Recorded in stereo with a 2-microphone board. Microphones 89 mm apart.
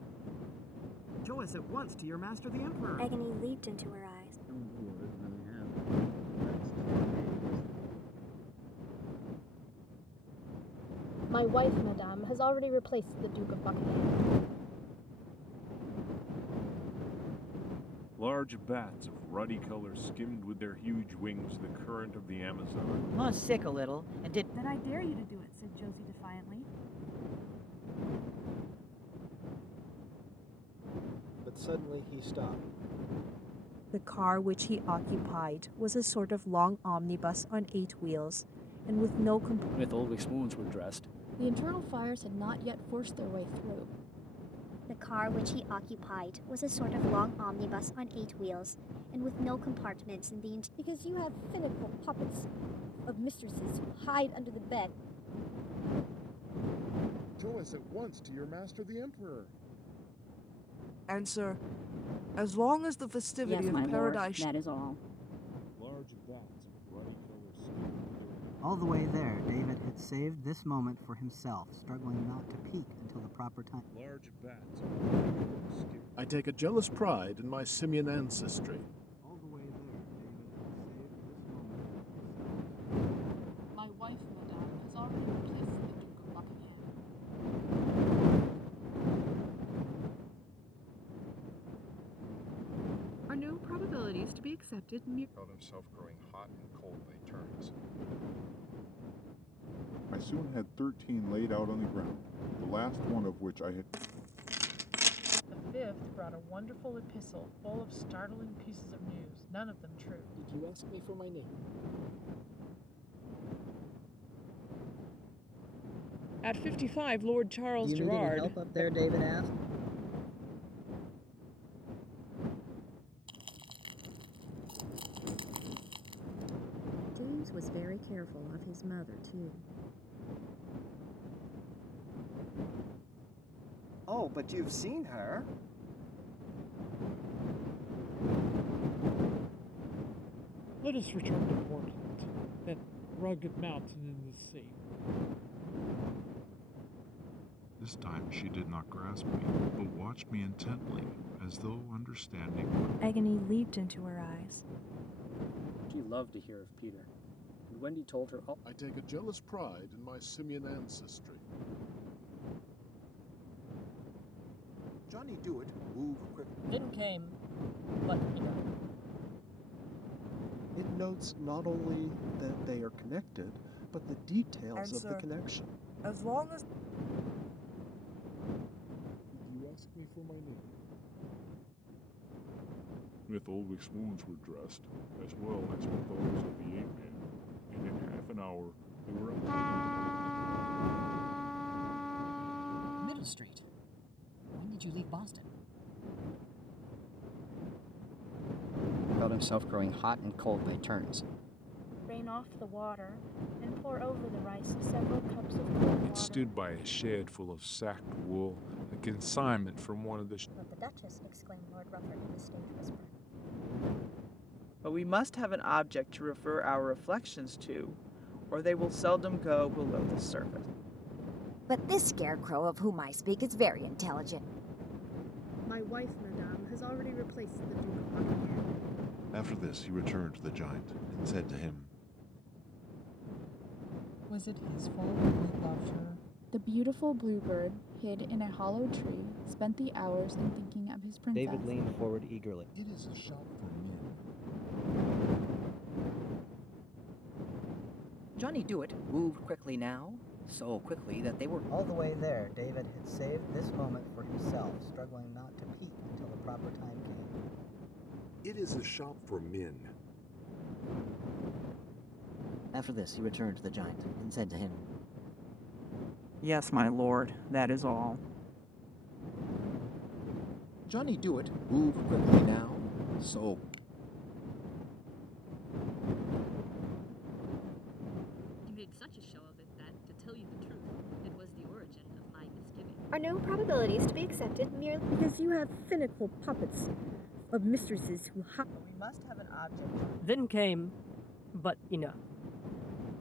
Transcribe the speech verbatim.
Show us at once to your master, the Emperor. Agony leaped into her eyes. Don't worry, really have. My wife, madame, has already replaced the Duke of Buckingham. Large bats of ruddy color skimmed with their huge wings the current of the Amazon. I was sick a little, and did... Then I dare you to do it, said Josie defiantly. But suddenly he stopped. The car which he occupied was a sort of long omnibus on eight wheels, and with no comp- With Ulrich's wounds were dressed. The internal fires had not yet forced their way through. The car which he occupied was a sort of long omnibus on eight wheels, and with no compartments in the interior. Because you have finical puppets of mistresses who hide under the bed. Show us at once to your master, the Emperor. And, sir, as long as the festivity yes, of paradise... Yes, that is all. Large bats of ruddy colors. All the way there, David had saved this moment for himself, struggling not to peek until the proper time. Large bats of ruddy colors. I take a jealous pride in my simian ancestry. All the way there, David had saved this moment for himself. My wife, madame, has already replaced the Duke of Buckingham. Are no probabilities to be accepted mere... Felt himself growing hot and cold by turns. I soon had thirteen laid out on the ground, the last one of which I had... The fifth brought a wonderful epistle full of startling pieces of news, none of them true. Did you ask me for my name? At fifty-five, Lord Charles Gerard... Do you need any help up there, David asked? James was very careful of his mother, too. Oh, but you've seen her. Let us return to Portland, that rugged mountain in the sea. This time she did not grasp me, but watched me intently, as though understanding what... Agony leaped into her eyes. She loved to hear of Peter, and Wendy told her... Oh, I take a jealous pride in my simian ancestry. Johnny Dewitt moved quickly. Then came, but you know. It notes not only that they are connected, but the details and of sir, the connection. As long as... Did you ask me for my name? With Ulrich's wounds were dressed, as well as with those of the ape man, and in half an hour they were up. Middle Street. When did you leave Boston? Felt himself growing hot and cold by turns. Drain off the water and pour over the rice several cups of cold water. It stood by a shed full of sacked wool, a consignment from one of the... Sh- but the Duchess, exclaimed Lord Rufford in a stage whisper. But we must have an object to refer our reflections to, or they will seldom go below the surface. But this scarecrow of whom I speak is very intelligent. My wife, madame, has already replaced the Duke of Buckingham. After this, he returned to the giant and said to him, Was it his fault that we loved her? The beautiful bluebird, hid in a hollow tree, spent the hours in thinking of his princess. David leaned forward eagerly. It is a shop for men. Johnny Dewitt moved quickly now, so quickly that they were... All the way there, David had saved this moment for himself, struggling not to peek until the proper time came. It is a shop for men. After this, he returned to the giant and said to him, Yes, my lord, that is all. Johnny Dewitt moved quickly now, so... He made such a show of it that, to tell you the truth, it was the origin of my misgiving. Are no probabilities to be accepted merely because you have finical puppets of mistresses who hide. We must have an object. Then came, but enough.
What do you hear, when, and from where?
1.2 s a man speaking: 30° left (ahead or behind); by 3.1 s 25° left (ahead or behind)
3.0 s a woman speaking: 25° right (ahead or behind)
4.5 s a woman speaking: 10° right (ahead or behind)
11.3 s a woman speaking: 80° left
18.2 s a man speaking: 20° left (ahead or behind)
23.1 s a man speaking: 15° right (ahead or behind)
24.6 s a woman speaking: 25° left (ahead or behind)
31.4 s a man speaking: 75° right (ahead or behind)
33.9 s a woman speaking: 30° right (ahead or behind)
39.8 s a man speaking: centre (ahead or behind)
41.4 s a woman speaking: 60° right (ahead or behind)
44.9 s a woman speaking: 10° right (ahead or behind)
50.8 s a woman speaking: 70° left (ahead or behind)
57.4 s a man speaking: 50° right (ahead or behind)
61.1 s a woman speaking: 5° right (ahead or behind)
63.5 s a woman speaking: 60° left (ahead or behind)
65.8 s a man speaking: 50° left (ahead or behind)
68.6 s a man speaking: 40° right (ahead or behind)
73.9 s a man speaking: 10° right (ahead or behind)
76.2 s a man speaking: 30° right (ahead or behind)
79.2 s a man speaking: 35° left (ahead or behind)
83.7 s a woman speaking: 75° right (ahead or behind)
93.3 s a woman speaking: 20° right (ahead or behind)
95.4 s a man speaking: 5° right (ahead or behind)
100.1 s a man speaking: 50° left (ahead or behind)
103.9 s a rattle: 30° right (ahead or behind)
105.5 s a woman speaking: 10° left (ahead or behind)
110.4 s a man speaking: 70° right (ahead or behind)
116.4 s a woman speaking: 10° left (ahead or behind)
117.8 s a man speaking: 50° right (ahead or behind)
123.3 s crushing: 80° right
127.2 s a woman speaking: 35° right (ahead or behind)
134.1 s a man speaking: 35° right (ahead or behind)
140.8 s a man speaking: 15° left (ahead or behind)
147.8 s a man speaking: 10° right (ahead or behind)
153.0 s a woman speaking: 15° left (ahead or behind)
155.9 s a man speaking: 60° left (ahead or behind)
158.7 s a man speaking: 45° left (ahead or behind)
165.1 s a man speaking: 40° right (ahead or behind)
166.6 s a man speaking: 65° right (ahead or behind)
170.8 s a man speaking: 50° right (ahead or behind)
174.8 s a woman speaking: 30° right (ahead or behind)
179.3 s a man speaking: 45° left (ahead or behind)
183.3 s a man speaking: 10° right (ahead or behind)
189.5 s a trumpet: centre (ahead or behind)
193.0 s a man speaking: 75° right (ahead or behind)
199.2 s a man speaking: 70° right (ahead or behind)
202.1 s a woman speaking: 15° left (ahead or behind)
206.0 s a man speaking: 5° left (ahead or behind)
210.6 s a woman speaking: 40° right (ahead or behind)
214.8 s a woman speaking: 5° right (ahead or behind)
221.7 s a woman speaking: 45° right (ahead or behind)
225.7 s a woman speaking: 30° left (ahead or behind)
229.3 s a man speaking: 5° right (ahead or behind)
234.3 s a woman speaking: 75° left (ahead or behind)
236.5 s a woman speaking: 60° right (ahead or behind)
241.3 s a man speaking: 5° right (ahead or behind)
242.8 s a man speaking: 65° left (ahead or behind)
248.3 s a man speaking: 15° right (ahead or behind)
251.7 s a man speaking: 40° left (ahead or behind)
258.4 s a man speaking: 30° left (ahead or behind)
262.7 s a man speaking: 50° right (ahead or behind)
266.4 s a woman speaking: 30° right (ahead or behind)
270.9 s a man speaking: 60° left (ahead or behind)
273.7 s a finger snap: 80° right
278.7 s a woman speaking: 5° left (ahead or behind)
283.1 s a woman speaking: 20° right (ahead or behind)
285.1 s a woman speaking: 20° right (ahead or behind)
288.7 s a woman speaking: 40° left (ahead or behind)
290.2 s a man speaking: 25° left (ahead or behind)